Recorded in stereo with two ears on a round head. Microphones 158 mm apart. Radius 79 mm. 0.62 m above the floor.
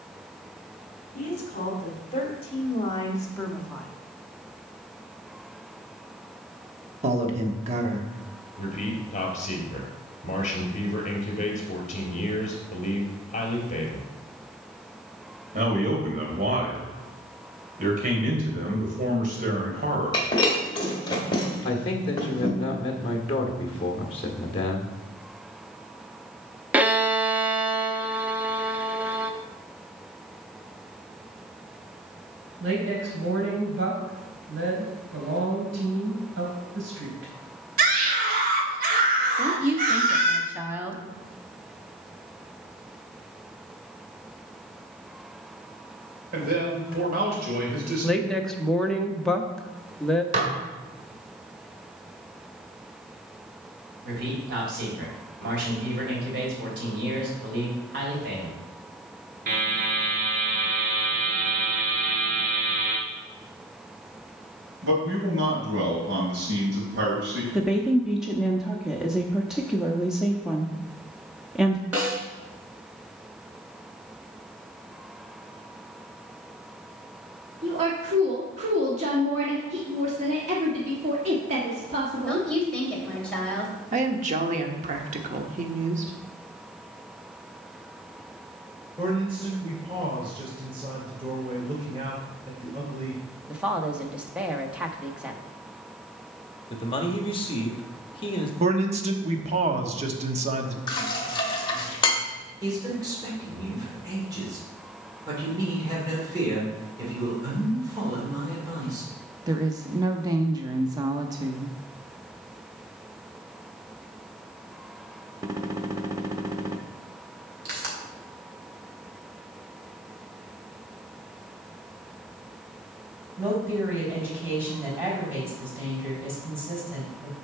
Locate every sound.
1.1 s a woman speaking: 45° left (ahead or behind), 2.5 m; by 3.9 s centre (ahead or behind), 1.2 m
7.0 s a man speaking: 35° right (ahead or behind), 1.2 m
8.6 s a man speaking: 40° left (ahead or behind), 3 m
15.5 s a man speaking: 50° right (ahead or behind), 3 m
20.1 s breaking glass: 25° left (ahead or behind), 1.5 m
21.6 s a man speaking: 30° left (ahead or behind), 1.4 m
26.7 s a violin: 10° right (ahead or behind), 0.6 m
32.6 s a woman speaking: 80° right, 4 m
37.8 s a scream: 50° right (ahead or behind), 1.9 m
39.4 s a woman speaking: 10° right (ahead or behind), 1.0 m
46.3 s a man speaking: 60° right (ahead or behind), 3 m
48.0 s a woman speaking: 5° left (ahead or behind), 0.8 m
50.3 s dishes clattering: 40° right (ahead or behind), 1.6 m
54.0 s a man speaking: 65° right (ahead or behind), 3.5 m
59.5 s a buzzer: 50° right (ahead or behind), 1.6 m
64.8 s a man speaking: 80° right, 3 m
67.5 s a woman speaking: 5° right (ahead or behind), 0.7 m
71.9 s a snare drum: 10° right (ahead or behind), 4 m
77.6 s a woman speaking: 40° right (ahead or behind), 1.4 m
82.3 s a woman speaking: 5° left (ahead or behind), 3 m
83.9 s a woman speaking: 40° right (ahead or behind), 1.1 m
89.0 s a man speaking: 30° right (ahead or behind), 2 m
93.5 s a woman speaking: 5° right (ahead or behind), 0.8 m
96.7 s a man speaking: 30° left (ahead or behind), 1.0 m
98.6 s a man speaking: 40° right (ahead or behind), 1.0 m
100.9 s dishes clattering: 30° left (ahead or behind), 1.4 m
102.6 s a man speaking: 20° right (ahead or behind), 2.5 m
109.5 s a woman speaking: 20° right (ahead or behind), 0.6 m
115.4 s a gunshot: 20° right (ahead or behind), 0.5 m
117.7 s a pop: 60° right (ahead or behind), 2.5 m
123.4 s a woman speaking: 15° right (ahead or behind), 4.5 m